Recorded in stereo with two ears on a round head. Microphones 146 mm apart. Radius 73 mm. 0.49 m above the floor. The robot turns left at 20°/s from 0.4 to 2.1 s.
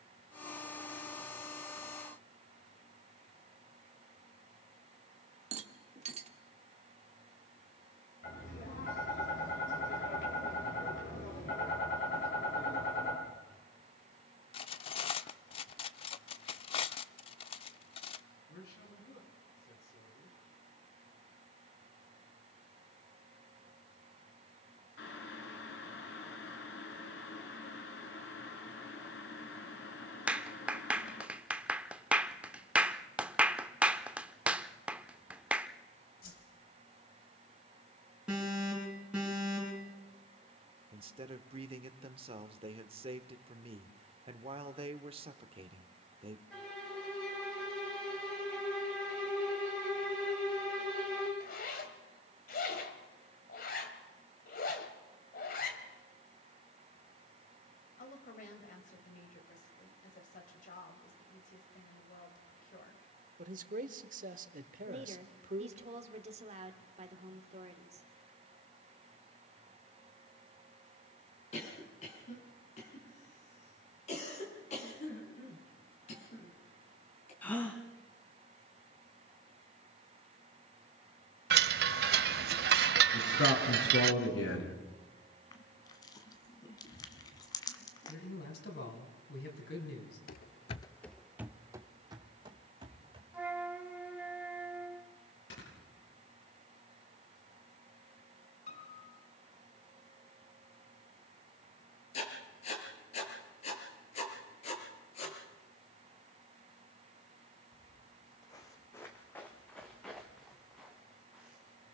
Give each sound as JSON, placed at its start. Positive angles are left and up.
{"t": 5.5, "sound": "a rattle", "side_deg": -40, "distance_m": 0.8}
{"t": 8.2, "sound": "tapping", "side_deg": 50, "distance_m": 8.5}
{"t": 14.5, "sound": "cutlery clinking", "side_deg": 35, "distance_m": 0.5}
{"t": 18.5, "sound": "a man speaking", "side_deg": 65, "distance_m": 5.5}
{"t": 25.0, "sound": "boiling", "side_deg": 80, "distance_m": 2.5}
{"t": 30.3, "sound": "a clap", "side_deg": -5, "distance_m": 0.8}
{"t": 36.2, "sound": "a whoosh", "side_deg": 60, "distance_m": 3.0}
{"t": 38.3, "sound": "an alarm", "side_deg": -5, "distance_m": 8.5}
{"t": 40.9, "sound": "a man speaking", "side_deg": -35, "distance_m": 1.1}
{"t": 46.5, "sound": "a violin", "side_deg": 5, "distance_m": 6.0}
{"t": 51.4, "sound": "a zipper", "side_deg": 55, "distance_m": 2.0}
{"t": 58.0, "sound": "a woman speaking", "side_deg": 50, "distance_m": 3.0}
{"t": 63.4, "sound": "a man speaking", "side_deg": -50, "distance_m": 1.2}
{"t": 64.9, "sound": "a woman speaking", "side_deg": -40, "distance_m": 1.6}
{"t": 71.5, "sound": "a cough", "side_deg": 40, "distance_m": 6.0}
{"t": 77.4, "sound": "a gasp", "side_deg": 10, "distance_m": 2.5}
{"t": 81.5, "sound": "a chime", "side_deg": -70, "distance_m": 0.6}
{"t": 83.1, "sound": "a man speaking", "side_deg": 80, "distance_m": 4.5}
{"t": 85.5, "sound": "crushing", "side_deg": 25, "distance_m": 1.5}
{"t": 88.1, "sound": "a man speaking", "side_deg": 70, "distance_m": 4.5}
{"t": 90.3, "sound": "running footsteps", "side_deg": 55, "distance_m": 0.7}
{"t": 93.3, "sound": "a flute", "side_deg": -10, "distance_m": 1.1}
{"t": 95.5, "sound": "snoring", "side_deg": 75, "distance_m": 8.5}
{"t": 98.7, "sound": "a piano", "side_deg": 45, "distance_m": 4.0}
{"t": 102.1, "sound": "writing", "side_deg": 40, "distance_m": 3.5}
{"t": 107.7, "sound": "footsteps", "side_deg": 35, "distance_m": 1.6}